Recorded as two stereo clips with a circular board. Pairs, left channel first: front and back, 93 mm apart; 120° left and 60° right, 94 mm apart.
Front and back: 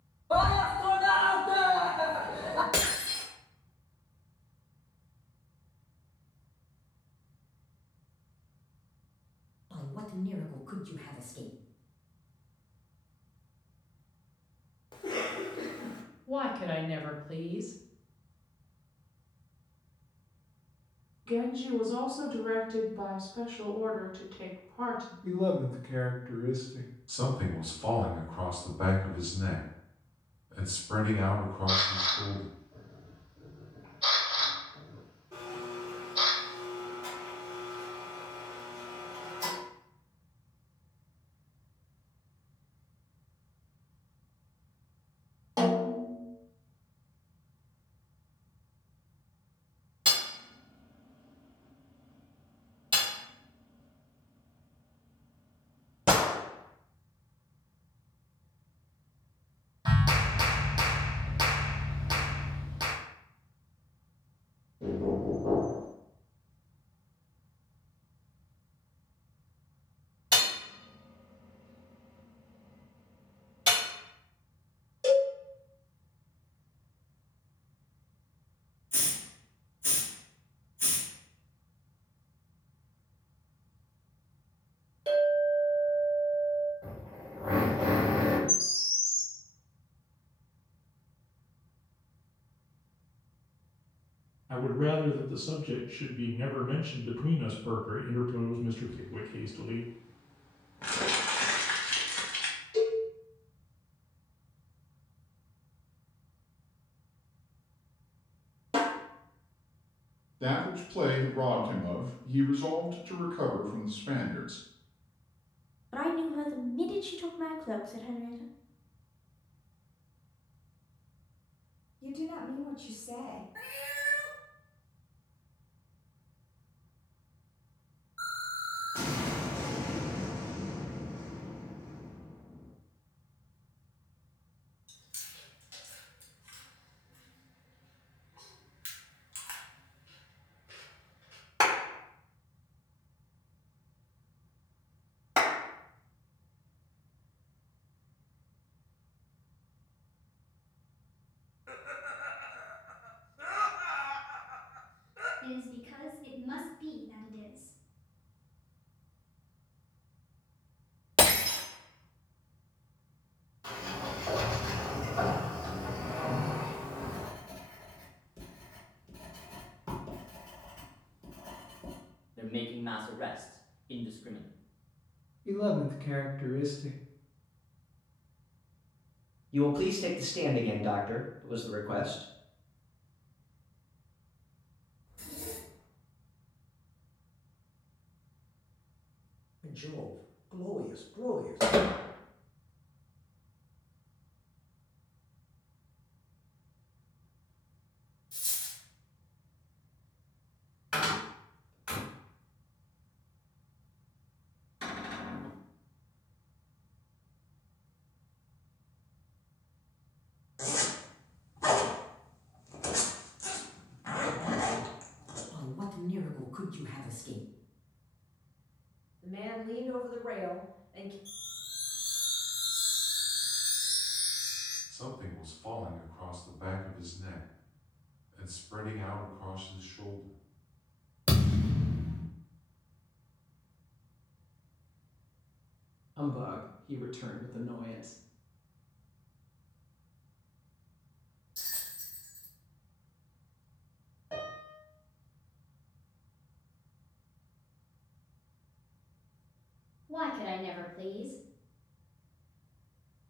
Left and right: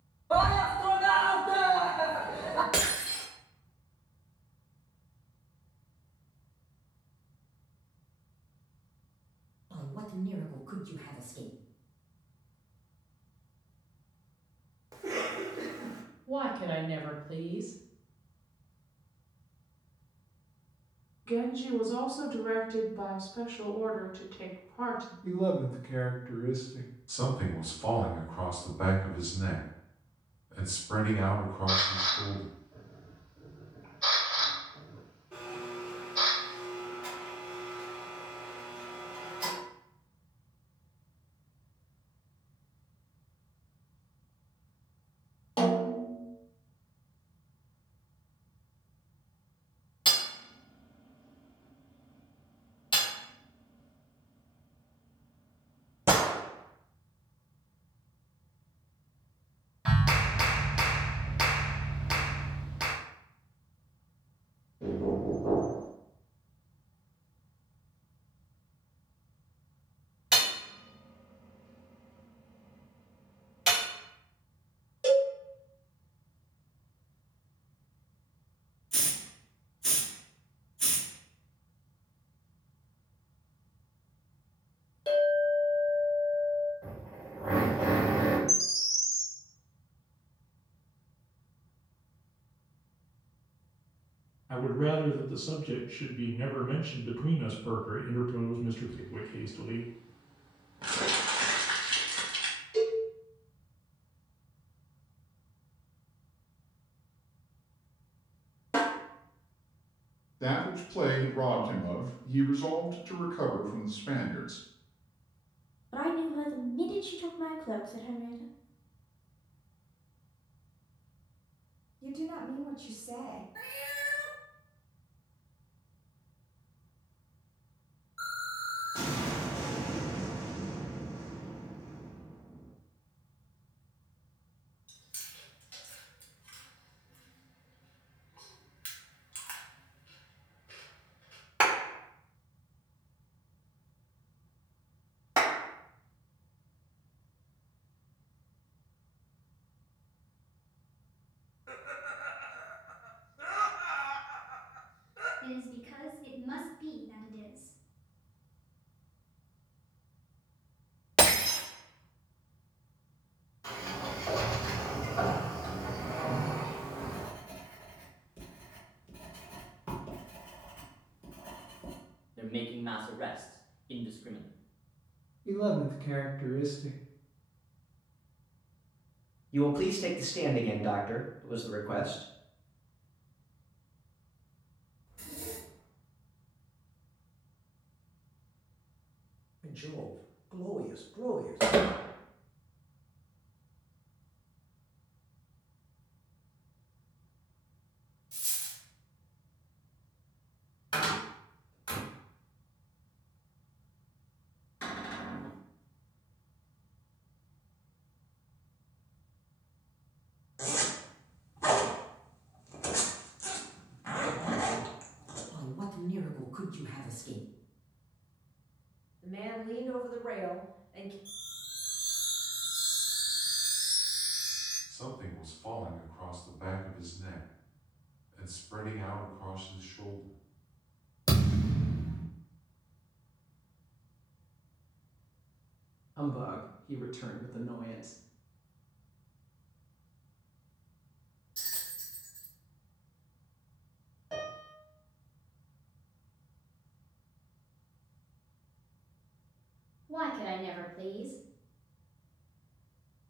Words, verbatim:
Vai, astronauta! By what miracle could you have escaped? Why could I never please? Genji was also directed by special order to take part. eleventh characteristic. Something was falling across the back of his neck and spreading out across his shoulder. I would rather that the subject should be never mentioned between us, Parker, interposed Mister Pickwick hastily. That which plague robbed him of, he resolved to recover from the Spaniards. But I knew her the minute she took my cloak, said Henrietta. You do not mean what you say. It is because it must be that it is. They're making mass arrests indiscriminately. eleventh characteristic. You will please take the stand again, Doctor, was the request. Jove, glorious, glorious. By what miracle could you have escaped? The man leaned over the rail and... Something was falling across the back of his neck and spreading out across his shoulder. Humbug, he returned with annoyance. Why could I never please?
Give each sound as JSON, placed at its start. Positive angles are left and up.
{"t": 0.3, "sound": "a scream", "azimuth_deg": -160, "distance_m": 1.4}
{"t": 2.7, "sound": "breaking glass", "azimuth_deg": -140, "distance_m": 0.9}
{"t": 9.7, "sound": "a man speaking", "azimuth_deg": -90, "distance_m": 0.7}
{"t": 14.9, "sound": "a cough", "azimuth_deg": -15, "distance_m": 0.5}
{"t": 16.3, "sound": "a woman speaking", "azimuth_deg": -95, "distance_m": 0.7}
{"t": 21.3, "sound": "a woman speaking", "azimuth_deg": -175, "distance_m": 1.2}
{"t": 25.2, "sound": "a man speaking", "azimuth_deg": 155, "distance_m": 0.8}
{"t": 27.1, "sound": "a man speaking", "azimuth_deg": -175, "distance_m": 1.5}
{"t": 31.7, "sound": "a camera shutter", "azimuth_deg": -160, "distance_m": 1.4}
{"t": 35.3, "sound": "a blender", "azimuth_deg": -135, "distance_m": 1.2}
{"t": 45.6, "sound": "a snare drum", "azimuth_deg": 130, "distance_m": 0.6}
{"t": 50.0, "sound": "hammering", "azimuth_deg": 150, "distance_m": 0.9}
{"t": 56.1, "sound": "a gunshot", "azimuth_deg": -110, "distance_m": 1.0}
{"t": 59.9, "sound": "a clap", "azimuth_deg": -140, "distance_m": 0.7}
{"t": 64.8, "sound": "knocking", "azimuth_deg": -170, "distance_m": 1.2}
{"t": 70.3, "sound": "hammering", "azimuth_deg": -145, "distance_m": 1.4}
{"t": 75.0, "sound": "a cowbell", "azimuth_deg": -135, "distance_m": 1.6}
{"t": 78.9, "sound": "a hiss", "azimuth_deg": 40, "distance_m": 0.6}
{"t": 85.1, "sound": "a clink", "azimuth_deg": 155, "distance_m": 1.0}
{"t": 86.8, "sound": "a drill", "azimuth_deg": -140, "distance_m": 1.5}
{"t": 88.5, "sound": "a bird", "azimuth_deg": 110, "distance_m": 1.0}
{"t": 94.5, "sound": "a man speaking", "azimuth_deg": -175, "distance_m": 1.5}
{"t": 98.9, "sound": "crumpling", "azimuth_deg": -70, "distance_m": 0.7}
{"t": 102.7, "sound": "a cowbell", "azimuth_deg": -160, "distance_m": 1.4}
{"t": 108.7, "sound": "a snare drum", "azimuth_deg": -170, "distance_m": 0.7}
{"t": 110.4, "sound": "a man speaking", "azimuth_deg": 170, "distance_m": 0.8}
{"t": 115.9, "sound": "a woman speaking", "azimuth_deg": 85, "distance_m": 0.6}
{"t": 122.0, "sound": "a woman speaking", "azimuth_deg": -15, "distance_m": 0.6}
{"t": 123.5, "sound": "a cat meowing", "azimuth_deg": 125, "distance_m": 0.5}
{"t": 128.2, "sound": "an explosion", "azimuth_deg": 65, "distance_m": 0.8}
{"t": 134.9, "sound": "chewing", "azimuth_deg": 160, "distance_m": 0.7}
{"t": 141.6, "sound": "a clap", "azimuth_deg": -135, "distance_m": 1.1}
{"t": 145.4, "sound": "a clap", "azimuth_deg": -115, "distance_m": 1.2}
{"t": 151.7, "sound": "laughter", "azimuth_deg": 140, "distance_m": 0.6}
{"t": 155.4, "sound": "a woman speaking", "azimuth_deg": -145, "distance_m": 1.2}
{"t": 161.2, "sound": "breaking glass", "azimuth_deg": -160, "distance_m": 1.4}
{"t": 163.6, "sound": "a sliding door", "azimuth_deg": 155, "distance_m": 1.0}
{"t": 166.5, "sound": "writing", "azimuth_deg": -130, "distance_m": 1.0}
{"t": 172.4, "sound": "a man speaking", "azimuth_deg": -60, "distance_m": 0.8}
{"t": 175.4, "sound": "a man speaking", "azimuth_deg": 95, "distance_m": 0.9}
{"t": 179.5, "sound": "a man speaking", "azimuth_deg": -175, "distance_m": 0.8}
{"t": 185.1, "sound": "a zipper", "azimuth_deg": -155, "distance_m": 1.6}
{"t": 189.6, "sound": "a man speaking", "azimuth_deg": 10, "distance_m": 0.8}
{"t": 191.6, "sound": "a door slam", "azimuth_deg": -125, "distance_m": 0.8}
{"t": 198.3, "sound": "a dropped coin", "azimuth_deg": -20, "distance_m": 0.7}
{"t": 200.9, "sound": "a cupboard door", "azimuth_deg": 100, "distance_m": 1.2}
{"t": 204.8, "sound": "a cupboard door", "azimuth_deg": -170, "distance_m": 1.8}
{"t": 210.6, "sound": "a zipper", "azimuth_deg": 60, "distance_m": 0.5}
{"t": 215.5, "sound": "a man speaking", "azimuth_deg": -110, "distance_m": 1.3}
{"t": 219.2, "sound": "a woman speaking", "azimuth_deg": -145, "distance_m": 1.3}
{"t": 221.2, "sound": "a chime", "azimuth_deg": -135, "distance_m": 1.4}
{"t": 224.9, "sound": "a man speaking", "azimuth_deg": -150, "distance_m": 1.7}
{"t": 231.3, "sound": "a thud", "azimuth_deg": 120, "distance_m": 1.4}
{"t": 236.2, "sound": "a woman speaking", "azimuth_deg": 180, "distance_m": 0.8}
{"t": 241.6, "sound": "a bell", "azimuth_deg": -165, "distance_m": 1.2}
{"t": 244.3, "sound": "a piano", "azimuth_deg": -150, "distance_m": 1.0}
{"t": 250.1, "sound": "a woman speaking", "azimuth_deg": -130, "distance_m": 0.8}